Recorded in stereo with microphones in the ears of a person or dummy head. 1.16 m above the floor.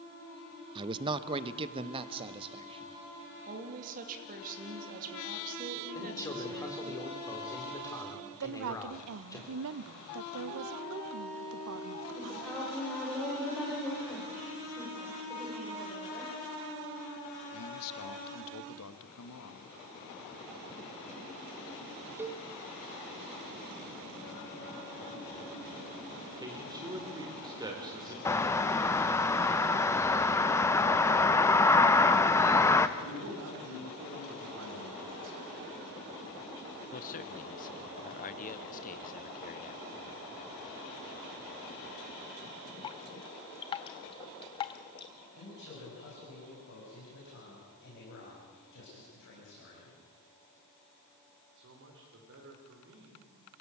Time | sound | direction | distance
0.8 | a man speaking | 30° right (ahead or behind) | 0.7 m
3.5 | a woman speaking | 50° right (ahead or behind) | 2 m
6.0 | a man speaking | 25° left (ahead or behind) | 3.5 m
8.4 | a woman speaking | 65° right (ahead or behind) | 0.7 m
12.2 | a woman speaking | 5° left (ahead or behind) | 5 m
17.5 | a man speaking | 75° left (ahead or behind) | 1.3 m
22.2 | a cowbell | 10° right (ahead or behind) | 1.4 m
26.4 | a man speaking | 15° right (ahead or behind) | 4 m
28.2 | a bird | 20° left (ahead or behind) | 0.9 m
33.0 | a man speaking | 65° right (ahead or behind) | 7 m
36.9 | a man speaking | 45° left (ahead or behind) | 0.9 m
42.8 | dripping | 30° left (ahead or behind) | 0.7 m
45.4 | a man speaking | 65° left (ahead or behind) | 7 m
51.6 | a man speaking | 55° right (ahead or behind) | 5 m